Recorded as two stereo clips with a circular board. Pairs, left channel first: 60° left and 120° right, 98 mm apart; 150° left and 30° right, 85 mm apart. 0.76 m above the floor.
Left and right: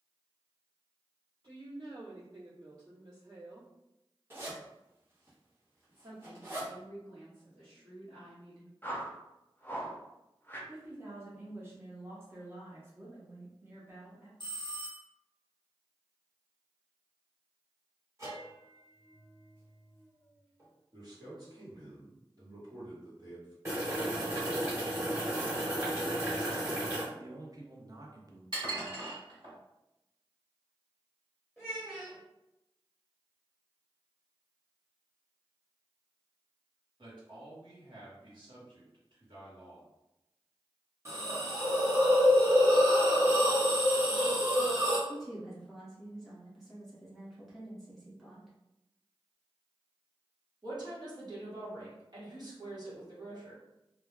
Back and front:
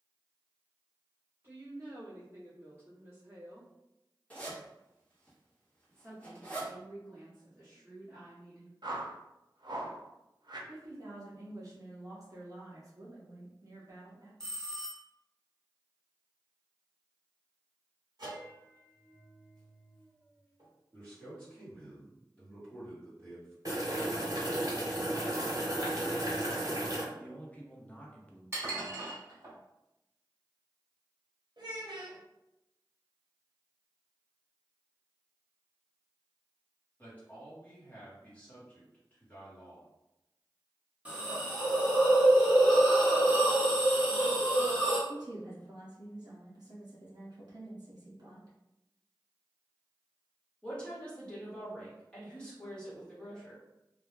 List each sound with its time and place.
1.4 s a woman speaking: 85° right, 1.6 m
4.3 s a zipper: 155° right, 1.0 m
5.9 s a woman speaking: 100° right, 1.4 m
8.8 s a whoosh: 10° right, 0.5 m
10.7 s a woman speaking: 60° right, 0.7 m
14.4 s a bell: 70° left, 0.7 m
18.2 s a bell: 65° right, 1.4 m
20.9 s a man speaking: 140° right, 1.2 m
23.6 s boiling: 65° right, 1.9 m
27.2 s a man speaking: 145° right, 0.5 m
28.5 s dishes clattering: 90° right, 1.8 m
31.6 s a child speaking: 35° right, 0.9 m
37.0 s a man speaking: 140° right, 1.3 m
41.0 s a hiss: 90° right, 1.0 m
45.1 s a woman speaking: 35° right, 1.3 m
50.6 s a woman speaking: 135° right, 1.2 m